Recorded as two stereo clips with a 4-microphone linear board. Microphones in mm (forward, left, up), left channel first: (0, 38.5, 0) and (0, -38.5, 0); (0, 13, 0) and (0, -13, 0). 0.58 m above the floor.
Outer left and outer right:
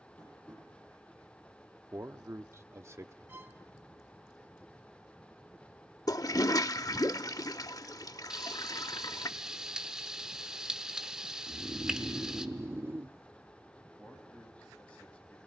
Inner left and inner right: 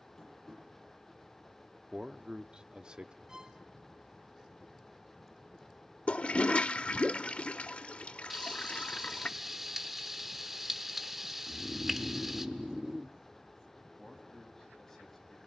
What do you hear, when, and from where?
0.2 s tapping: 20° left (ahead or behind), 9.5 m
1.9 s a man speaking: 40° right (ahead or behind), 0.8 m
3.3 s a violin: 30° right (ahead or behind), 0.8 m
6.1 s a toilet flushing: 55° left (ahead or behind), 0.5 m
8.3 s frying: 10° right (ahead or behind), 1.0 m
11.5 s snoring: 35° right (ahead or behind), 0.5 m
14.0 s a man speaking: 15° left (ahead or behind), 3.5 m